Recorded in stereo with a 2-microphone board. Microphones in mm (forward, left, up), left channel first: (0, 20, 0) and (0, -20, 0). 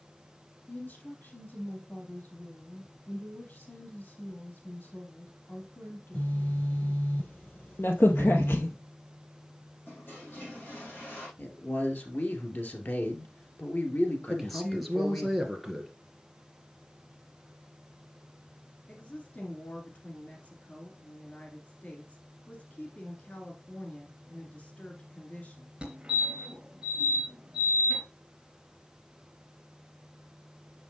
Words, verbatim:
The instructions in my father's will, under which Sandy Seal has been sold, are peremptory. Knuckle cracking. It was we who disobeyed, but we really couldn't help it. I can see as well as I ever could. Existing war between Mexico and the United States was keeping California in a disturbed condition.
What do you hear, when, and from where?
0.7 s a woman speaking: 60° left (ahead or behind), 3.5 m
6.1 s a phone buzzing: 55° left (ahead or behind), 2.5 m
7.8 s a crack: 70° left (ahead or behind), 1.2 m
9.9 s a toilet flushing: 60° left (ahead or behind), 5 m
11.4 s a man speaking: 50° left (ahead or behind), 2.0 m
14.3 s a man speaking: centre (ahead or behind), 1.8 m
18.9 s a woman speaking: 40° left (ahead or behind), 1.9 m
25.8 s a fire alarm: 20° right (ahead or behind), 3 m